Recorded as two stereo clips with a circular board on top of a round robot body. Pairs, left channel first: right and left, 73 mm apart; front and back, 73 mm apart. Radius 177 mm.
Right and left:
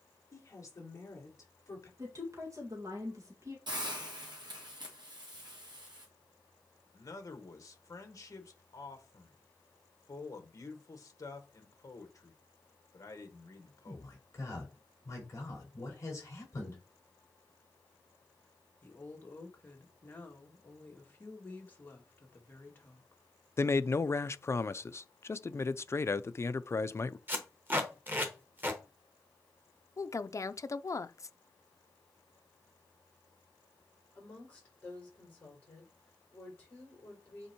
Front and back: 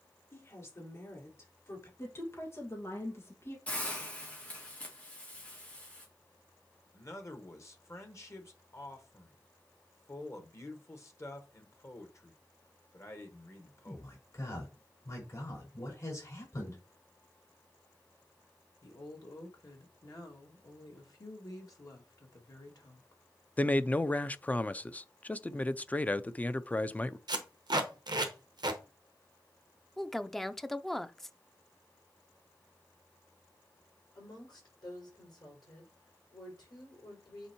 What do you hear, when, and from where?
0.3 s a woman speaking: 50° right, 4 m
2.0 s a woman speaking: 50° left, 1.9 m
3.7 s a hiss: 70° left, 1.2 m
6.9 s a man speaking: 50° right, 1.4 m
13.8 s a man speaking: 45° right, 5.5 m
18.8 s a woman speaking: 25° right, 2 m
23.6 s a man speaking: 60° right, 0.6 m
27.3 s tape being pulled: 155° left, 1.0 m
30.0 s a woman speaking: 85° right, 0.6 m
34.1 s a woman speaking: 25° right, 5.5 m